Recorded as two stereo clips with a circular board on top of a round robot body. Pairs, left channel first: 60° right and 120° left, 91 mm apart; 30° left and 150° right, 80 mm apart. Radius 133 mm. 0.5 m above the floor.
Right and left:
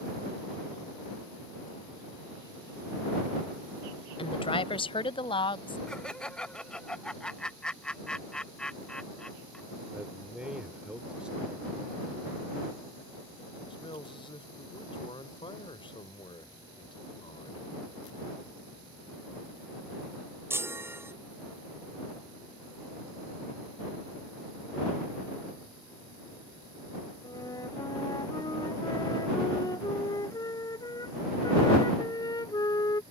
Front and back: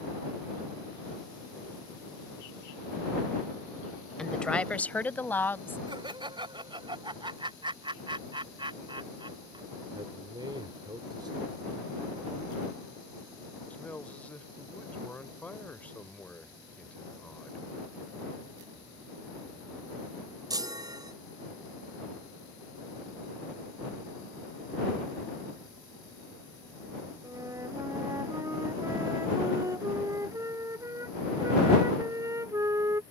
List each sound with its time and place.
4.2 s a woman speaking: 50° right; by 5.8 s 30° right
5.9 s laughter: 140° right
9.9 s a man speaking: 160° right
13.7 s a man speaking: 40° right
20.5 s a chime: straight behind
27.2 s a flute: 105° right